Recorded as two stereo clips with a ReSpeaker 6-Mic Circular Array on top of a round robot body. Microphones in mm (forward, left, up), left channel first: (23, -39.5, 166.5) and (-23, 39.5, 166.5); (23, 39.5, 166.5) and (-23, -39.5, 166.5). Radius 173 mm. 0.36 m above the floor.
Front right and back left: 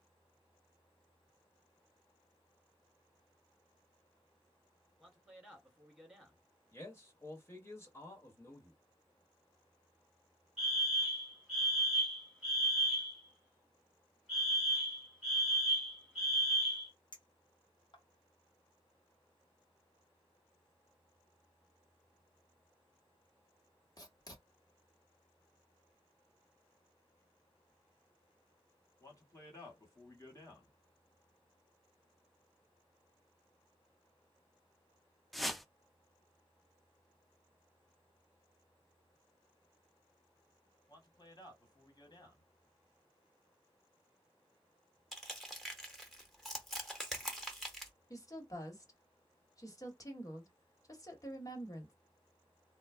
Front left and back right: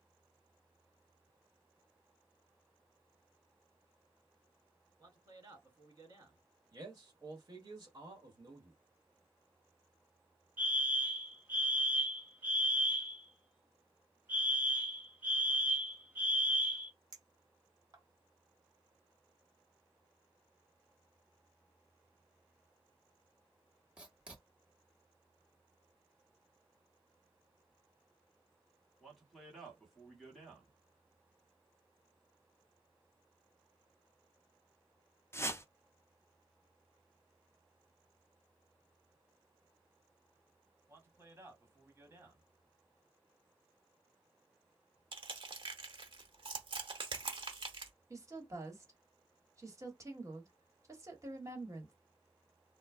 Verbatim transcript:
Want to play it out before we go down? Yes, all figures are of no use. Want to play it out before we go down? Want to play it out before we go down? She still buzzed. She still tingled, just at the remembrance.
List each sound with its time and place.
5.0 s a man speaking: 165° right, 1.8 m
6.7 s a man speaking: 110° right, 1.3 m
10.6 s a fire alarm: 160° right, 1.9 m
17.1 s a clink: 75° right, 1.0 m
24.0 s writing: 45° right, 1.4 m
29.0 s a man speaking: 30° right, 1.6 m
35.3 s a whoosh: 30° left, 0.6 m
40.9 s a man speaking: 70° right, 1.7 m
45.1 s crushing: 150° right, 0.9 m
48.1 s a woman speaking: 85° right, 1.4 m